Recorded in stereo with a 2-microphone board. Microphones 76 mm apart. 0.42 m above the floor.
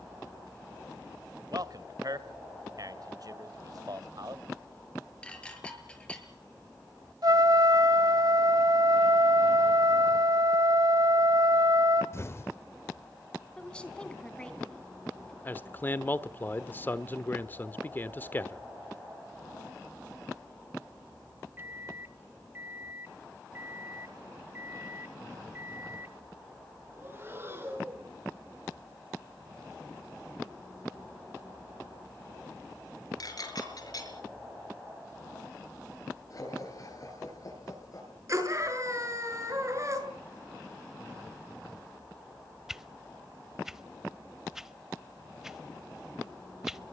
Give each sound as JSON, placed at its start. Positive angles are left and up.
{"t": 1.5, "sound": "a man speaking", "side_deg": -55, "distance_m": 1.6}
{"t": 5.2, "sound": "dishes clattering", "side_deg": 15, "distance_m": 4.5}
{"t": 7.2, "sound": "a trumpet", "side_deg": -55, "distance_m": 2.0}
{"t": 12.1, "sound": "an explosion", "side_deg": 35, "distance_m": 1.4}
{"t": 13.6, "sound": "a woman speaking", "side_deg": 15, "distance_m": 3.0}
{"t": 15.4, "sound": "a man speaking", "side_deg": 25, "distance_m": 1.0}
{"t": 21.6, "sound": "a microwave", "side_deg": -30, "distance_m": 0.8}
{"t": 27.0, "sound": "breathing", "side_deg": -30, "distance_m": 5.5}
{"t": 33.2, "sound": "dishes clattering", "side_deg": 55, "distance_m": 5.0}
{"t": 36.3, "sound": "laughter", "side_deg": 50, "distance_m": 9.0}
{"t": 38.3, "sound": "a scream", "side_deg": -40, "distance_m": 7.5}
{"t": 42.7, "sound": "a whoosh", "side_deg": -5, "distance_m": 0.5}